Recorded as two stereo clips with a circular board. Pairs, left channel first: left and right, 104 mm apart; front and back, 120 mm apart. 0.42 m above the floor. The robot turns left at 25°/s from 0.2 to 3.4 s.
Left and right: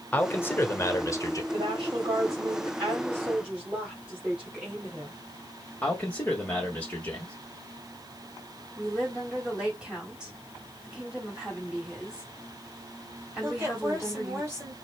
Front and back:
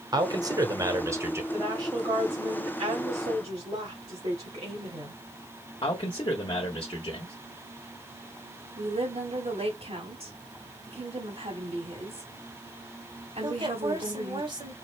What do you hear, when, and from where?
0.1 s a man speaking: 155° left, 1.0 m; by 1.4 s 125° left, 1.0 m
1.5 s a woman speaking: 125° right, 2 m; by 5.1 s 170° right, 2 m
5.8 s a man speaking: 20° left, 1.2 m
8.8 s a woman speaking: 170° right, 2 m
13.4 s a woman speaking: 150° right, 2 m